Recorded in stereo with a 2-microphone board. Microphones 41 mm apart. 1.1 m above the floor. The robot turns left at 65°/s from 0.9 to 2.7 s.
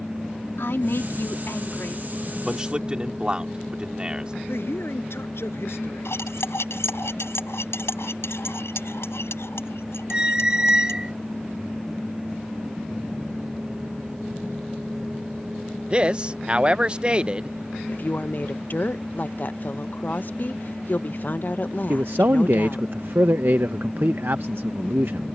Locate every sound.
0.6 s a woman speaking: 115° left; by 2.1 s 35° left
2.4 s a man speaking: 5° right (ahead or behind); by 4.3 s 20° right (ahead or behind)
4.5 s a man speaking: 65° left (ahead or behind)
6.0 s cutlery clinking: 80° left
10.1 s a squeak: 15° right (ahead or behind)
15.9 s a man speaking: 25° right (ahead or behind)
17.9 s a woman speaking: 50° left (ahead or behind)
21.9 s a man speaking: 60° right (ahead or behind)